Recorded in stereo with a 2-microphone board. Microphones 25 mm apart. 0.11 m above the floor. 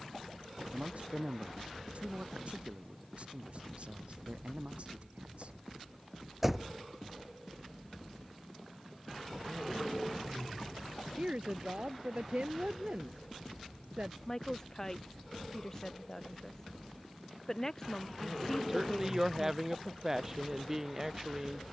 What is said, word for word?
Amongst their number, two more particularly distinguished themselves for their animosity against. Here's a job for the Tin Woodman, said Michael's kite, Peter said without interest. But next month, certainly you're having a profession and being actually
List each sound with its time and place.
0.7 s a man speaking: 50° right (ahead or behind)
6.4 s a door slam: 10° right (ahead or behind)
11.2 s a woman speaking: 50° right (ahead or behind)
14.3 s a woman speaking: 15° left (ahead or behind)
18.7 s a woman speaking: 15° right (ahead or behind)